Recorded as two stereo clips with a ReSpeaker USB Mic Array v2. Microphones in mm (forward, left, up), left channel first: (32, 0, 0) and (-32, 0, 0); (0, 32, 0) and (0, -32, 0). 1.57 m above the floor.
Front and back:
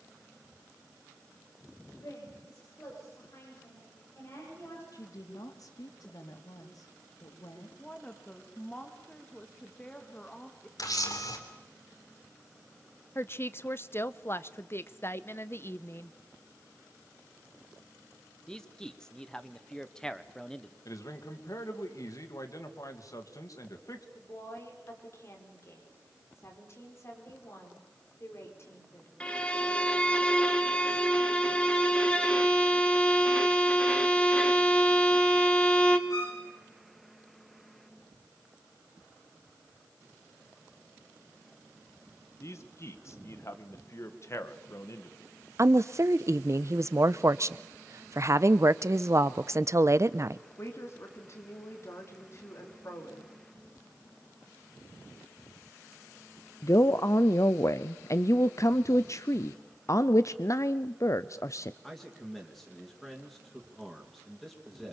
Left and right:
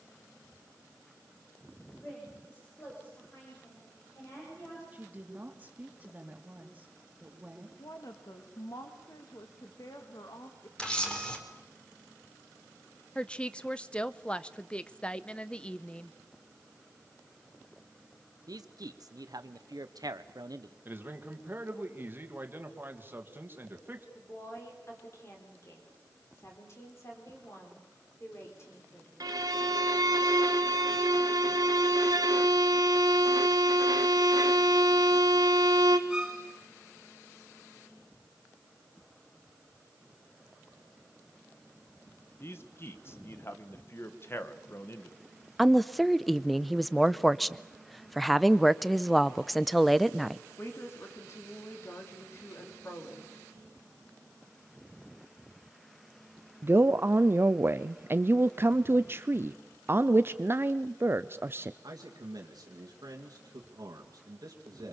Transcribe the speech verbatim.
She did not speak to them at once, but when one of those monsters was to bear her off... Her cheeks were still flushed with the excitement of the evening. These geeks need having the fear of terror thrown into them. It has been comparatively easy to identify the substance and to fix... The Boy of the Cannon Game, seventeen seventy-one through eighteen fifty. These geeks need having the fear of terror thrown into them. On the third evening, he was more fortunate. For having worked at his law books until late at night, waiters were continually dodging to and fro. Go on your way, and you will come to a tree on which nine birds are sitting. Isaac Comenius and his friends took arms and dispossessed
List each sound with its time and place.
2.0 s a woman speaking: 30° left, 6.5 m; by 4.8 s 50° left, 9 m
4.9 s a woman speaking: 25° right, 2.5 m
7.8 s a woman speaking: 70° left, 1.9 m
10.8 s a camera shutter: 15° left, 3.5 m
13.2 s a woman speaking: 25° left, 0.6 m
18.5 s a man speaking: 80° right, 1.1 m
20.9 s a man speaking: 30° right, 2.5 m
24.1 s a woman speaking: 45° left, 5.5 m
29.2 s a violin: 75° right, 1.6 m
36.1 s a violin: 10° right, 5 m
42.4 s a man speaking: 40° left, 1.5 m
45.6 s a woman speaking: straight behind, 0.6 m
50.6 s a woman speaking: 45° left, 3.5 m
56.6 s a man speaking: 35° right, 0.5 m
61.8 s a man speaking: 90° right, 2 m